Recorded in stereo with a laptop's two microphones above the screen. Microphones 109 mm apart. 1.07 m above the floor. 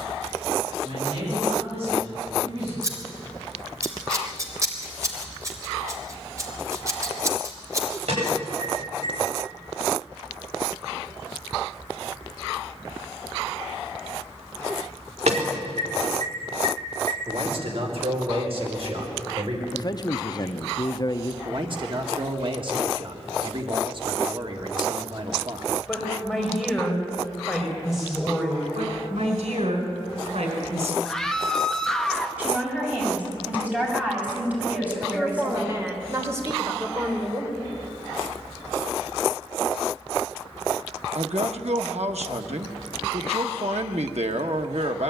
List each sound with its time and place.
0.8 s a man speaking: 60° right (ahead or behind), 8.5 m
2.8 s scissors: 30° right (ahead or behind), 3 m
8.1 s an alarm: 70° right (ahead or behind), 9 m
15.3 s an alarm: 70° right (ahead or behind), 4 m
17.3 s a man speaking: 55° right (ahead or behind), 4.5 m
19.7 s a man speaking: 35° left (ahead or behind), 0.8 m
21.4 s a man speaking: 50° right (ahead or behind), 2 m
25.9 s a woman speaking: 5° right (ahead or behind), 5 m
28.8 s a woman speaking: 75° right (ahead or behind), 5.5 m
31.1 s a scream: 5° left (ahead or behind), 0.9 m
32.4 s a woman speaking: 15° right (ahead or behind), 8 m
35.1 s a woman speaking: 25° right (ahead or behind), 4.5 m
41.1 s a man speaking: 70° right (ahead or behind), 1.3 m